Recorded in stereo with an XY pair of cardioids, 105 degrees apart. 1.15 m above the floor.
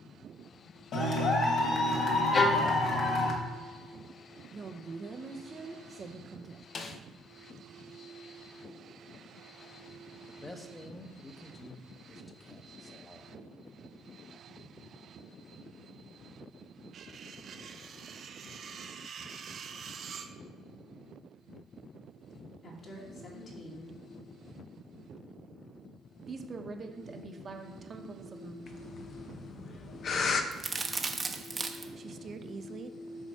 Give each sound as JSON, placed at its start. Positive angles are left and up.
{"t": 0.9, "sound": "a clap", "azimuth_deg": 65, "distance_m": 1.5}
{"t": 2.3, "sound": "a violin", "azimuth_deg": 40, "distance_m": 0.8}
{"t": 4.5, "sound": "a woman speaking", "azimuth_deg": -35, "distance_m": 0.7}
{"t": 6.8, "sound": "a snare drum", "azimuth_deg": 55, "distance_m": 0.6}
{"t": 10.3, "sound": "a man speaking", "azimuth_deg": 25, "distance_m": 1.1}
{"t": 16.9, "sound": "cutlery clinking", "azimuth_deg": -50, "distance_m": 0.7}
{"t": 22.6, "sound": "a woman speaking", "azimuth_deg": 55, "distance_m": 2.5}
{"t": 26.3, "sound": "a woman speaking", "azimuth_deg": -30, "distance_m": 1.1}
{"t": 28.7, "sound": "breathing", "azimuth_deg": 55, "distance_m": 0.7}
{"t": 30.5, "sound": "a crack", "azimuth_deg": -20, "distance_m": 0.9}
{"t": 32.0, "sound": "a woman speaking", "azimuth_deg": -40, "distance_m": 0.7}